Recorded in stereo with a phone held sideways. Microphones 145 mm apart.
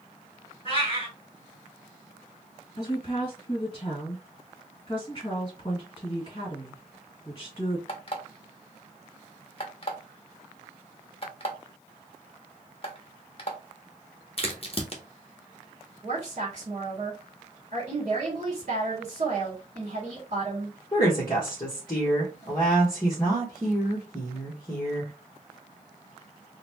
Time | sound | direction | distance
0.7 | a cat meowing | 40° left (ahead or behind) | 2 m
2.8 | a woman speaking | 35° left (ahead or behind) | 2 m
7.9 | an alarm clock | 40° left (ahead or behind) | 1.0 m
14.4 | a crack | 45° left (ahead or behind) | 0.9 m
16.0 | a woman speaking | 55° right (ahead or behind) | 1.6 m
20.9 | a woman speaking | 30° left (ahead or behind) | 1.3 m